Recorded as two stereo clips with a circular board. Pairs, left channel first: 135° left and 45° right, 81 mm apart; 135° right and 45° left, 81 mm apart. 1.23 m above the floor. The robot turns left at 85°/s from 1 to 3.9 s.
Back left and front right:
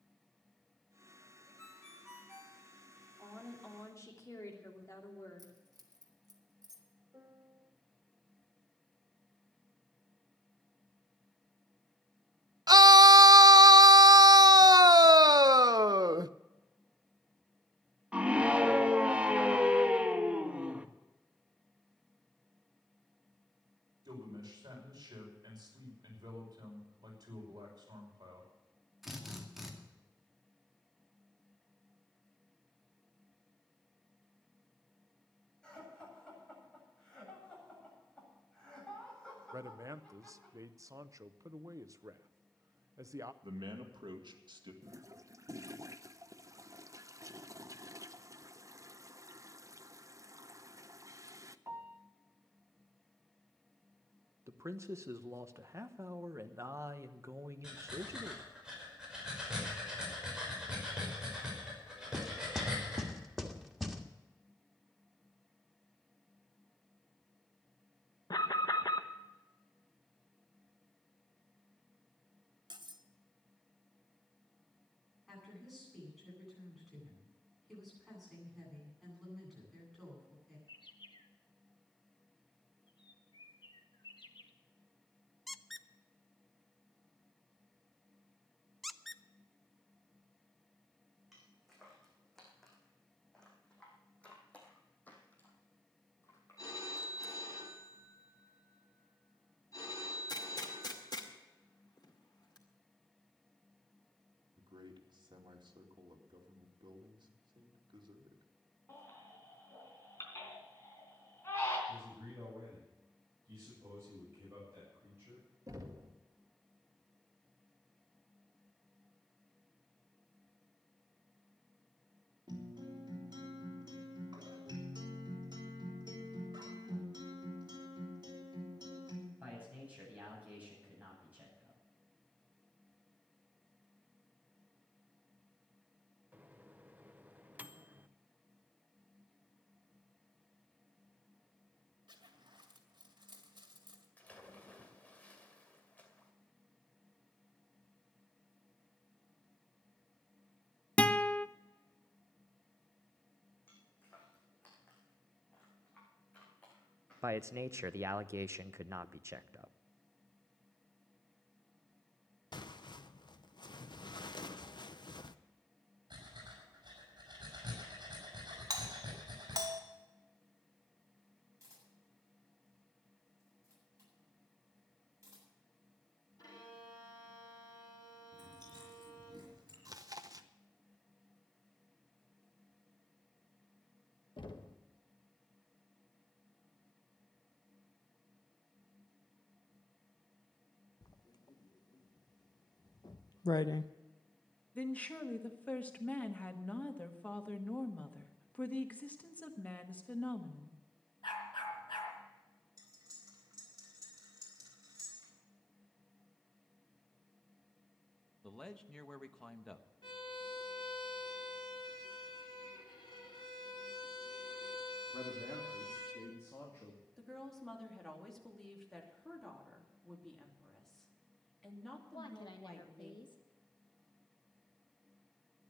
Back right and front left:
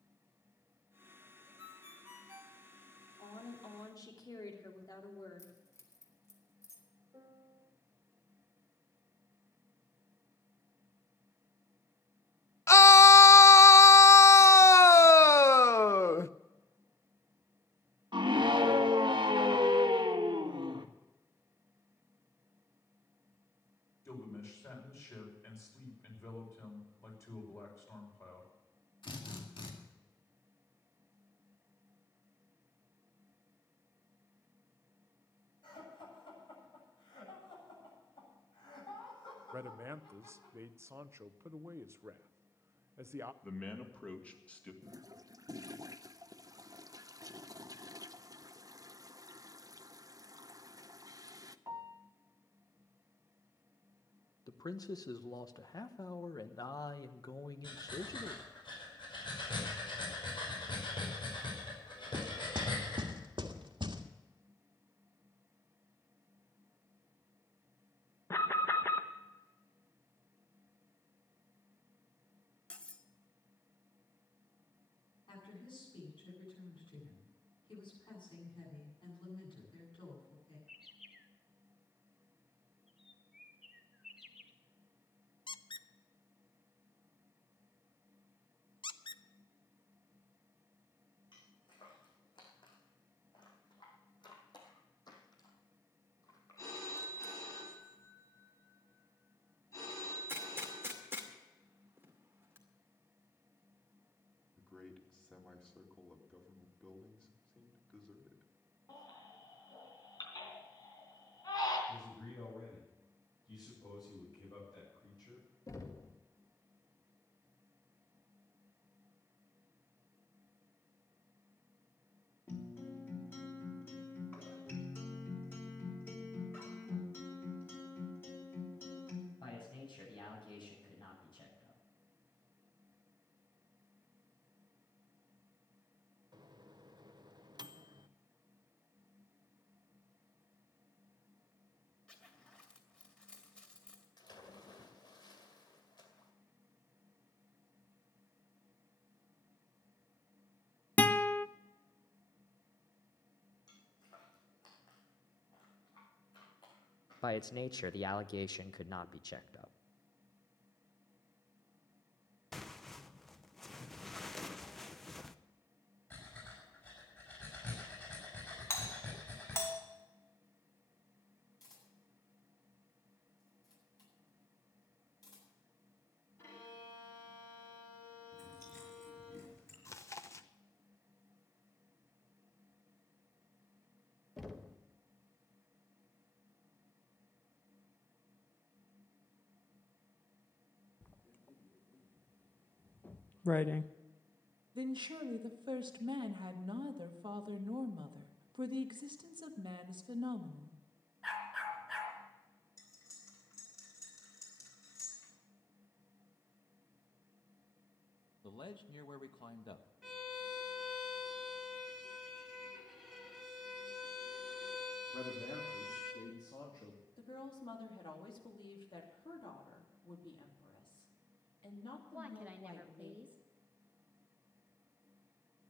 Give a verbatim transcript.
On and on she carried her without a word. Gilgamesh sat in his ship, and sleep enveloped him like to a black storm cloud. Rhadamanthus bade Sancho put away his wrath. As the, op- the man approached, stiffened. The princess has lost a half hour, and I am going in search of her. After his speech had returned to him, he was passing heavy and lamented their doleful fate. Great semicircle of government buildings seemed deserted. He's agreed already. Do you suppose he would give up that creature? By its nature, the allegation could not be checked up. By its nature, the allegation could not be checked up. Writing. Then surely the first man had neither father nor mother, for the existence of man is phenomenal. The ledge near where we climbed up. Rhadamanthus bade Sancho. The girl's mother had always believed that her daughter would be empress, and not the Why can I never please?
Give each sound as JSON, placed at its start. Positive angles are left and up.
{"t": 1.6, "sound": "a ringtone", "azimuth_deg": 75, "distance_m": 3.5}
{"t": 3.2, "sound": "a woman speaking", "azimuth_deg": -115, "distance_m": 3.0}
{"t": 5.4, "sound": "keys jangling", "azimuth_deg": -85, "distance_m": 1.9}
{"t": 7.1, "sound": "a piano", "azimuth_deg": 5, "distance_m": 1.6}
{"t": 12.7, "sound": "a scream", "azimuth_deg": -80, "distance_m": 0.5}
{"t": 18.1, "sound": "a scream", "azimuth_deg": 30, "distance_m": 1.3}
{"t": 24.1, "sound": "a man speaking", "azimuth_deg": -80, "distance_m": 5.5}
{"t": 29.0, "sound": "a drill", "azimuth_deg": -135, "distance_m": 2.0}
{"t": 35.6, "sound": "laughter", "azimuth_deg": -145, "distance_m": 8.5}
{"t": 39.5, "sound": "a man speaking", "azimuth_deg": -5, "distance_m": 0.7}
{"t": 43.4, "sound": "a man speaking", "azimuth_deg": -60, "distance_m": 1.9}
{"t": 44.8, "sound": "a toilet flushing", "azimuth_deg": 5, "distance_m": 0.6}
{"t": 51.7, "sound": "a piano", "azimuth_deg": 5, "distance_m": 1.2}
{"t": 54.5, "sound": "a man speaking", "azimuth_deg": -100, "distance_m": 1.1}
{"t": 57.6, "sound": "breathing", "azimuth_deg": -125, "distance_m": 5.5}
{"t": 62.1, "sound": "knocking", "azimuth_deg": 45, "distance_m": 1.7}
{"t": 68.3, "sound": "an alarm", "azimuth_deg": 170, "distance_m": 1.0}
{"t": 72.7, "sound": "cutlery clinking", "azimuth_deg": -60, "distance_m": 0.8}
{"t": 75.3, "sound": "a woman speaking", "azimuth_deg": -135, "distance_m": 9.5}
{"t": 80.7, "sound": "a bird", "azimuth_deg": 130, "distance_m": 1.3}
{"t": 85.5, "sound": "a squeak", "azimuth_deg": -135, "distance_m": 0.5}
{"t": 91.3, "sound": "footsteps", "azimuth_deg": -135, "distance_m": 5.5}
{"t": 96.6, "sound": "a phone ringing", "azimuth_deg": 180, "distance_m": 6.0}
{"t": 100.3, "sound": "a gunshot", "azimuth_deg": 110, "distance_m": 2.5}
{"t": 104.6, "sound": "a man speaking", "azimuth_deg": -55, "distance_m": 2.5}
{"t": 108.9, "sound": "a baby crying", "azimuth_deg": -170, "distance_m": 4.0}
{"t": 111.9, "sound": "a man speaking", "azimuth_deg": -105, "distance_m": 7.0}
{"t": 115.7, "sound": "knocking", "azimuth_deg": -90, "distance_m": 1.8}
{"t": 122.5, "sound": "a guitar", "azimuth_deg": -70, "distance_m": 3.5}
{"t": 129.4, "sound": "a man speaking", "azimuth_deg": -120, "distance_m": 9.5}
{"t": 136.3, "sound": "a microwave", "azimuth_deg": 25, "distance_m": 0.6}
{"t": 142.1, "sound": "a zipper", "azimuth_deg": -55, "distance_m": 2.5}
{"t": 144.2, "sound": "a splash", "azimuth_deg": -155, "distance_m": 2.5}
{"t": 151.0, "sound": "a guitar", "azimuth_deg": -170, "distance_m": 0.5}
{"t": 153.7, "sound": "footsteps", "azimuth_deg": -160, "distance_m": 4.5}
{"t": 157.2, "sound": "a man speaking", "azimuth_deg": -100, "distance_m": 0.6}
{"t": 162.5, "sound": "tearing paper", "azimuth_deg": 140, "distance_m": 0.7}
{"t": 166.1, "sound": "breathing", "azimuth_deg": -75, "distance_m": 6.5}
{"t": 168.7, "sound": "a doorbell", "azimuth_deg": -80, "distance_m": 2.5}
{"t": 171.6, "sound": "a camera shutter", "azimuth_deg": -95, "distance_m": 8.0}
{"t": 176.4, "sound": "a violin", "azimuth_deg": 175, "distance_m": 8.0}
{"t": 178.3, "sound": "chewing", "azimuth_deg": -80, "distance_m": 6.0}
{"t": 179.8, "sound": "chewing", "azimuth_deg": -85, "distance_m": 0.8}
{"t": 184.4, "sound": "knocking", "azimuth_deg": 135, "distance_m": 1.1}
{"t": 191.0, "sound": "writing", "azimuth_deg": 160, "distance_m": 0.6}
{"t": 194.8, "sound": "a woman speaking", "azimuth_deg": 65, "distance_m": 1.4}
{"t": 201.2, "sound": "a dog barking", "azimuth_deg": 130, "distance_m": 3.5}
{"t": 202.8, "sound": "cutlery clinking", "azimuth_deg": -85, "distance_m": 4.0}
{"t": 208.4, "sound": "a man speaking", "azimuth_deg": -145, "distance_m": 1.0}
{"t": 210.0, "sound": "a violin", "azimuth_deg": 135, "distance_m": 3.5}
{"t": 215.1, "sound": "a man speaking", "azimuth_deg": -170, "distance_m": 2.5}
{"t": 217.2, "sound": "a woman speaking", "azimuth_deg": -140, "distance_m": 3.0}
{"t": 222.1, "sound": "a woman speaking", "azimuth_deg": 115, "distance_m": 1.8}